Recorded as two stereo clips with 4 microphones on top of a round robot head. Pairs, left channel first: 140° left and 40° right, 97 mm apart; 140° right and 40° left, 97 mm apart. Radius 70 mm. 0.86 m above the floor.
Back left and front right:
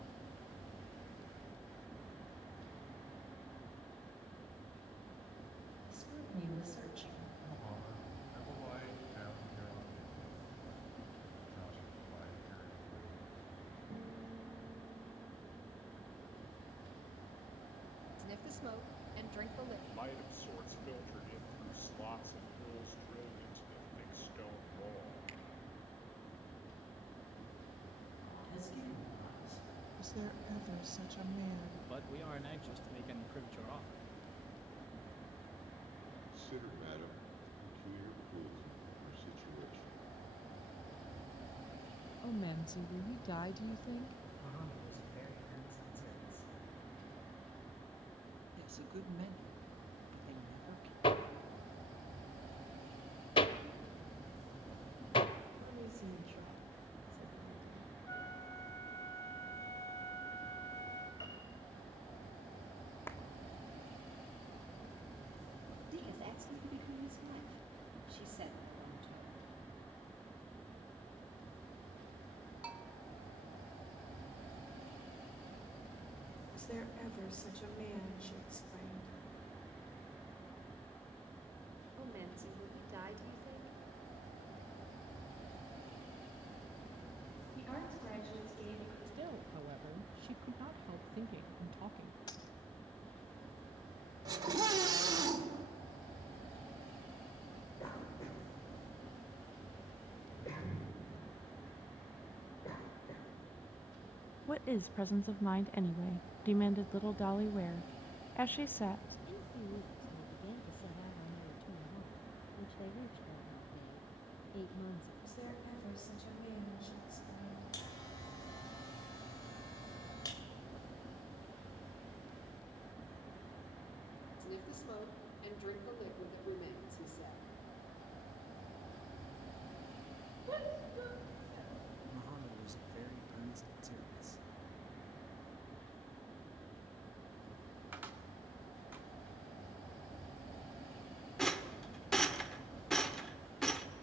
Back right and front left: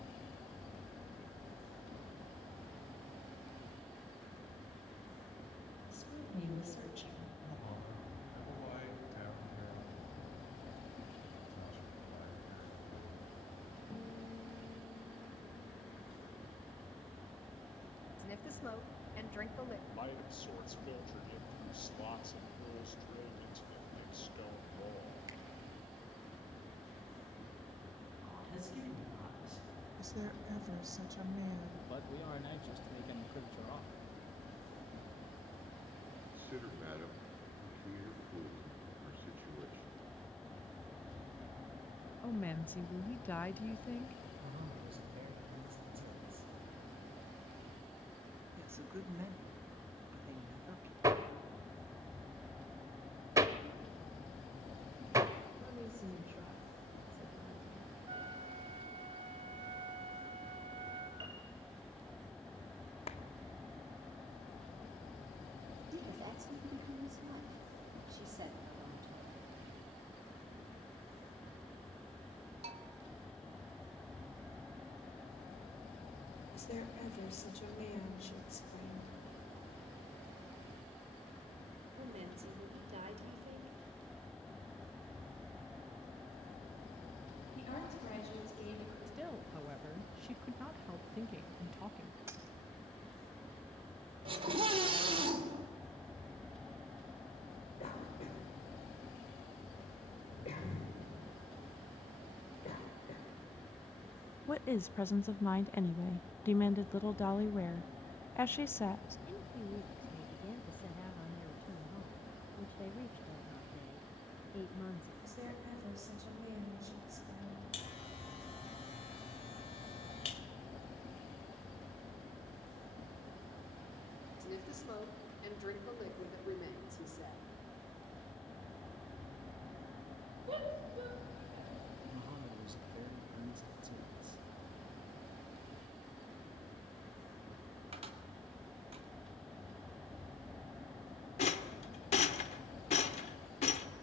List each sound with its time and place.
5.9 s a woman speaking: 125° right, 5.5 m
7.4 s a man speaking: 140° right, 4.5 m
13.9 s a guitar: 60° right, 3.5 m
18.2 s a woman speaking: 70° right, 1.4 m
19.9 s a man speaking: 155° right, 1.6 m
25.3 s a finger snap: 15° right, 2.5 m
28.2 s a man speaking: 125° left, 9 m
30.0 s a woman speaking: 5° right, 1.7 m
31.9 s a man speaking: 135° right, 1.2 m
36.3 s a man speaking: 30° right, 3 m
42.2 s a woman speaking: 155° left, 0.6 m
44.4 s a man speaking: 70° left, 4 m
48.6 s a woman speaking: 25° right, 1.4 m
51.0 s hammering: 100° left, 1.0 m
55.6 s a woman speaking: 35° right, 3.5 m
58.1 s a flute: 80° left, 3 m
61.2 s a piano: 85° left, 3.5 m
63.1 s a clap: 155° right, 1.7 m
65.9 s a woman speaking: 10° right, 2.5 m
72.6 s a bell: 35° left, 1.7 m
76.5 s a woman speaking: 140° right, 4 m
82.0 s a woman speaking: 25° left, 3 m
87.5 s a woman speaking: 145° right, 5.5 m
89.1 s a woman speaking: 40° right, 0.8 m
92.3 s a dropped coin: 100° left, 0.8 m
94.2 s a scream: 10° left, 3.5 m
97.8 s a cough: 165° right, 3 m
104.5 s a woman speaking: 175° right, 0.5 m
109.3 s a woman speaking: 150° left, 0.7 m
115.2 s a woman speaking: 100° left, 6 m
117.7 s a buzzer: 165° right, 3 m
124.4 s a woman speaking: 170° left, 3 m
130.5 s a shout: 15° left, 4 m
132.1 s a man speaking: 10° left, 1.5 m
137.9 s a cupboard door: 30° left, 2.5 m
141.4 s a rattle: 135° right, 1.6 m